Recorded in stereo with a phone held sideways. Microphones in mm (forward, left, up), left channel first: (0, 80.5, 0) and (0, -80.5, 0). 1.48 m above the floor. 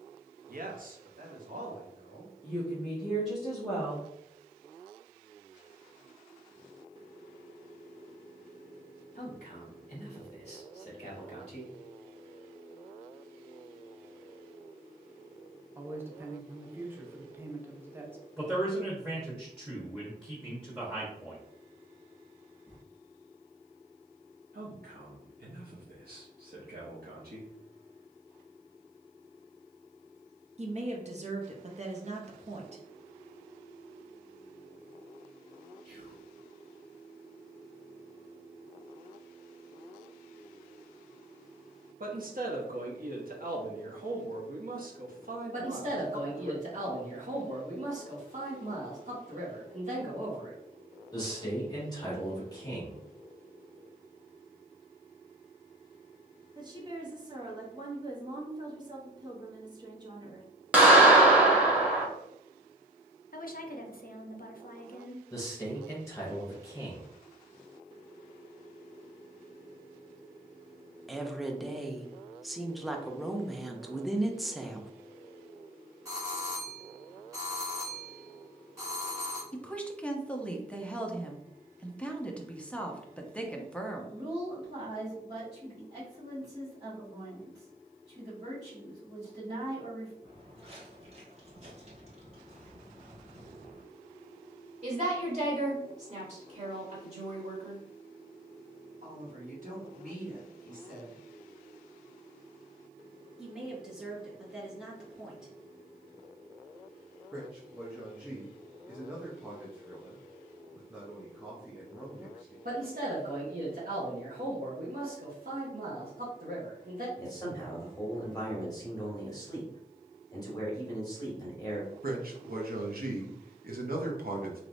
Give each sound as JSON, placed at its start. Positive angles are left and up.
{"t": 0.5, "sound": "a man speaking", "side_deg": -60, "distance_m": 0.7}
{"t": 2.4, "sound": "a woman speaking", "side_deg": 0, "distance_m": 1.0}
{"t": 9.2, "sound": "a man speaking", "side_deg": 45, "distance_m": 1.2}
{"t": 15.8, "sound": "a man speaking", "side_deg": -15, "distance_m": 0.7}
{"t": 18.4, "sound": "a man speaking", "side_deg": -5, "distance_m": 0.8}
{"t": 22.7, "sound": "writing", "side_deg": 40, "distance_m": 1.2}
{"t": 24.5, "sound": "a man speaking", "side_deg": -75, "distance_m": 0.9}
{"t": 30.6, "sound": "a woman speaking", "side_deg": -45, "distance_m": 0.6}
{"t": 35.9, "sound": "whispering", "side_deg": -90, "distance_m": 1.7}
{"t": 42.0, "sound": "a man speaking", "side_deg": -60, "distance_m": 0.9}
{"t": 45.5, "sound": "a man speaking", "side_deg": -50, "distance_m": 1.4}
{"t": 51.1, "sound": "a man speaking", "side_deg": 25, "distance_m": 1.3}
{"t": 56.5, "sound": "a woman speaking", "side_deg": -25, "distance_m": 1.0}
{"t": 60.7, "sound": "a clap", "side_deg": -10, "distance_m": 1.1}
{"t": 63.3, "sound": "a woman speaking", "side_deg": 65, "distance_m": 0.6}
{"t": 65.3, "sound": "a man speaking", "side_deg": 20, "distance_m": 0.7}
{"t": 71.1, "sound": "a woman speaking", "side_deg": 0, "distance_m": 0.5}
{"t": 76.0, "sound": "a doorbell", "side_deg": -20, "distance_m": 1.9}
{"t": 79.5, "sound": "a woman speaking", "side_deg": 10, "distance_m": 0.5}
{"t": 84.1, "sound": "a woman speaking", "side_deg": -30, "distance_m": 1.9}
{"t": 90.2, "sound": "footsteps", "side_deg": -35, "distance_m": 1.9}
{"t": 94.8, "sound": "a woman speaking", "side_deg": -50, "distance_m": 1.1}
{"t": 99.0, "sound": "a woman speaking", "side_deg": -55, "distance_m": 1.5}
{"t": 103.4, "sound": "a woman speaking", "side_deg": -5, "distance_m": 1.2}
{"t": 107.3, "sound": "a man speaking", "side_deg": -10, "distance_m": 0.8}
{"t": 112.7, "sound": "a man speaking", "side_deg": -65, "distance_m": 0.9}
{"t": 117.2, "sound": "a man speaking", "side_deg": 25, "distance_m": 1.6}
{"t": 122.0, "sound": "a man speaking", "side_deg": -65, "distance_m": 0.8}